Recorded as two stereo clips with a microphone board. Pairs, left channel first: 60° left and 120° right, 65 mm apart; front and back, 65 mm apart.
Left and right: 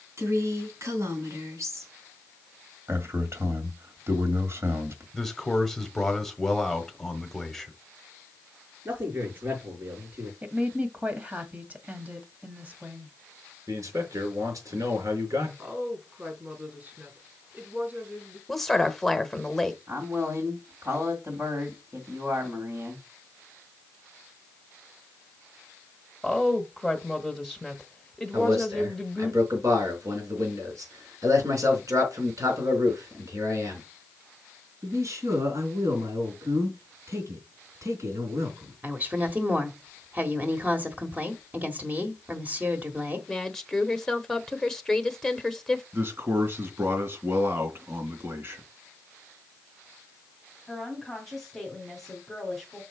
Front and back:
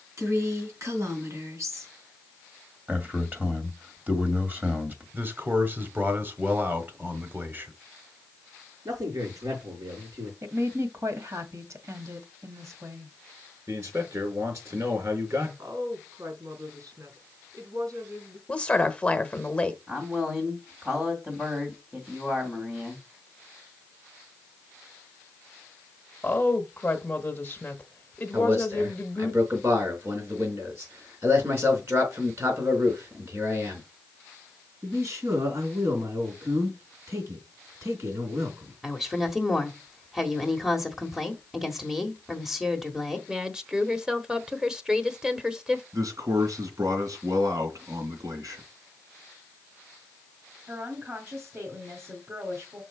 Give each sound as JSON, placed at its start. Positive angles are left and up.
{"t": 0.2, "sound": "a woman speaking", "azimuth_deg": -150, "distance_m": 3.5}
{"t": 2.9, "sound": "a man speaking", "azimuth_deg": -130, "distance_m": 2.0}
{"t": 5.1, "sound": "a man speaking", "azimuth_deg": 140, "distance_m": 1.4}
{"t": 8.8, "sound": "a man speaking", "azimuth_deg": -170, "distance_m": 5.5}
{"t": 10.4, "sound": "a woman speaking", "azimuth_deg": 180, "distance_m": 1.5}
{"t": 13.7, "sound": "a man speaking", "azimuth_deg": -145, "distance_m": 4.5}
{"t": 15.6, "sound": "a woman speaking", "azimuth_deg": 180, "distance_m": 3.5}
{"t": 18.5, "sound": "a woman speaking", "azimuth_deg": -15, "distance_m": 0.9}
{"t": 19.9, "sound": "a man speaking", "azimuth_deg": -130, "distance_m": 2.5}
{"t": 26.2, "sound": "a woman speaking", "azimuth_deg": -20, "distance_m": 1.1}
{"t": 28.3, "sound": "a man speaking", "azimuth_deg": -140, "distance_m": 4.0}
{"t": 34.8, "sound": "a man speaking", "azimuth_deg": -150, "distance_m": 4.0}
{"t": 38.8, "sound": "a woman speaking", "azimuth_deg": -100, "distance_m": 1.6}
{"t": 43.3, "sound": "a woman speaking", "azimuth_deg": 125, "distance_m": 0.9}
{"t": 45.9, "sound": "a man speaking", "azimuth_deg": -170, "distance_m": 2.5}
{"t": 50.7, "sound": "a woman speaking", "azimuth_deg": 155, "distance_m": 2.5}